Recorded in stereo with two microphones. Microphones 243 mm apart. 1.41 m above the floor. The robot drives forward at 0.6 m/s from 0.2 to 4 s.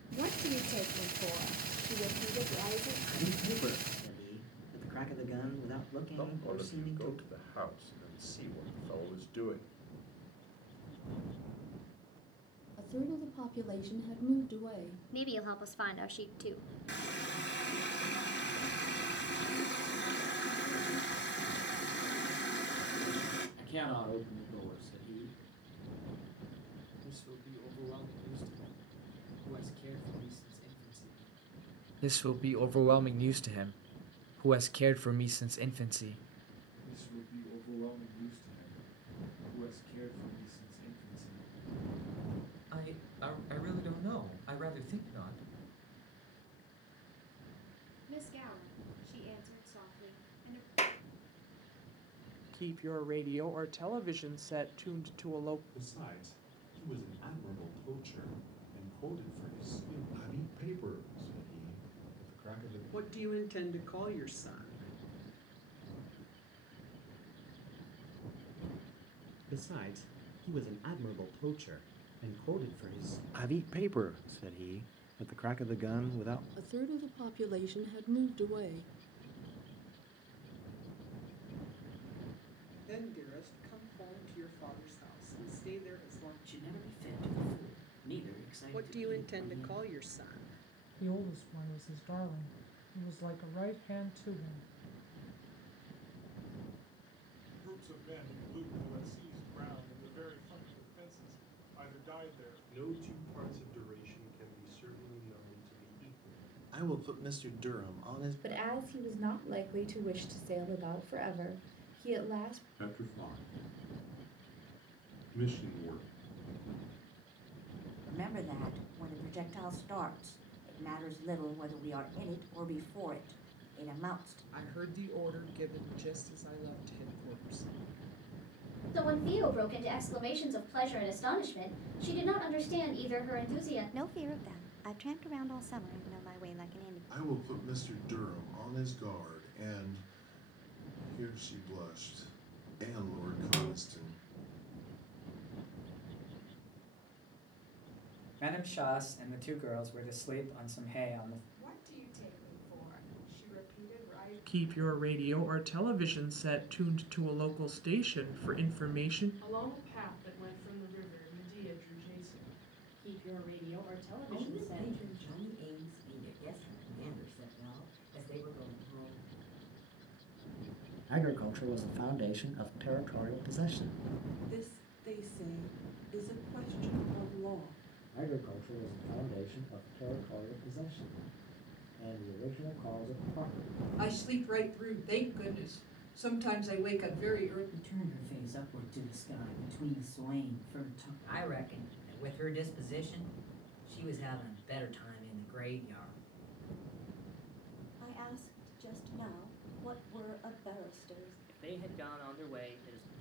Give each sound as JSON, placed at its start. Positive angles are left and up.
{"t": 0.1, "sound": "a woman speaking", "side_deg": -45, "distance_m": 0.9}
{"t": 3.1, "sound": "a man speaking", "side_deg": 80, "distance_m": 2.0}
{"t": 6.2, "sound": "a man speaking", "side_deg": 75, "distance_m": 1.9}
{"t": 12.8, "sound": "a woman speaking", "side_deg": 15, "distance_m": 2.0}
{"t": 15.1, "sound": "a woman speaking", "side_deg": 65, "distance_m": 0.7}
{"t": 16.9, "sound": "a running tap", "side_deg": 45, "distance_m": 1.1}
{"t": 23.6, "sound": "a man speaking", "side_deg": 65, "distance_m": 3.5}
{"t": 27.0, "sound": "a man speaking", "side_deg": -20, "distance_m": 2.5}
{"t": 32.0, "sound": "a man speaking", "side_deg": -80, "distance_m": 0.5}
{"t": 36.9, "sound": "a man speaking", "side_deg": 80, "distance_m": 2.0}
{"t": 42.7, "sound": "a man speaking", "side_deg": -50, "distance_m": 2.0}
{"t": 48.1, "sound": "a woman speaking", "side_deg": -75, "distance_m": 2.5}
{"t": 50.8, "sound": "a clap", "side_deg": 30, "distance_m": 0.6}
{"t": 52.5, "sound": "a woman speaking", "side_deg": -15, "distance_m": 0.5}
{"t": 55.7, "sound": "a man speaking", "side_deg": 20, "distance_m": 4.0}
{"t": 60.1, "sound": "a man speaking", "side_deg": -25, "distance_m": 2.0}
{"t": 62.9, "sound": "a woman speaking", "side_deg": 65, "distance_m": 2.5}
{"t": 69.5, "sound": "a man speaking", "side_deg": -65, "distance_m": 0.6}
{"t": 73.3, "sound": "a man speaking", "side_deg": -10, "distance_m": 0.5}
{"t": 76.6, "sound": "a woman speaking", "side_deg": -55, "distance_m": 0.5}
{"t": 82.8, "sound": "a woman speaking", "side_deg": 45, "distance_m": 4.0}
{"t": 86.4, "sound": "a man speaking", "side_deg": 50, "distance_m": 4.0}
{"t": 88.7, "sound": "a woman speaking", "side_deg": -45, "distance_m": 0.6}
{"t": 91.0, "sound": "a woman speaking", "side_deg": 55, "distance_m": 0.6}
{"t": 97.6, "sound": "a man speaking", "side_deg": -15, "distance_m": 3.0}
{"t": 102.7, "sound": "a man speaking", "side_deg": -5, "distance_m": 4.0}
{"t": 106.7, "sound": "a man speaking", "side_deg": -20, "distance_m": 1.5}
{"t": 108.4, "sound": "a woman speaking", "side_deg": -35, "distance_m": 1.6}
{"t": 112.8, "sound": "a man speaking", "side_deg": 75, "distance_m": 3.5}
{"t": 118.1, "sound": "a woman speaking", "side_deg": -10, "distance_m": 2.5}
{"t": 124.5, "sound": "a woman speaking", "side_deg": -80, "distance_m": 1.7}
{"t": 128.9, "sound": "a woman speaking", "side_deg": 75, "distance_m": 4.0}
{"t": 133.9, "sound": "a woman speaking", "side_deg": -5, "distance_m": 0.7}
{"t": 137.1, "sound": "a man speaking", "side_deg": -15, "distance_m": 2.5}
{"t": 143.5, "sound": "a snare drum", "side_deg": 5, "distance_m": 0.6}
{"t": 148.4, "sound": "a man speaking", "side_deg": 30, "distance_m": 2.5}
{"t": 151.5, "sound": "a woman speaking", "side_deg": 60, "distance_m": 5.5}
{"t": 154.5, "sound": "a woman speaking", "side_deg": -80, "distance_m": 1.3}
{"t": 159.4, "sound": "a woman speaking", "side_deg": 85, "distance_m": 3.5}
{"t": 163.0, "sound": "a woman speaking", "side_deg": -15, "distance_m": 3.5}
{"t": 164.3, "sound": "a woman speaking", "side_deg": -65, "distance_m": 3.0}
{"t": 171.1, "sound": "a man speaking", "side_deg": -70, "distance_m": 1.1}
{"t": 174.5, "sound": "a woman speaking", "side_deg": 40, "distance_m": 3.5}
{"t": 178.1, "sound": "a man speaking", "side_deg": 35, "distance_m": 1.5}
{"t": 184.0, "sound": "a woman speaking", "side_deg": 75, "distance_m": 5.0}
{"t": 187.7, "sound": "a man speaking", "side_deg": 40, "distance_m": 2.0}
{"t": 191.2, "sound": "a man speaking", "side_deg": 55, "distance_m": 5.5}
{"t": 198.0, "sound": "a woman speaking", "side_deg": 25, "distance_m": 3.5}
{"t": 201.5, "sound": "a man speaking", "side_deg": 0, "distance_m": 2.5}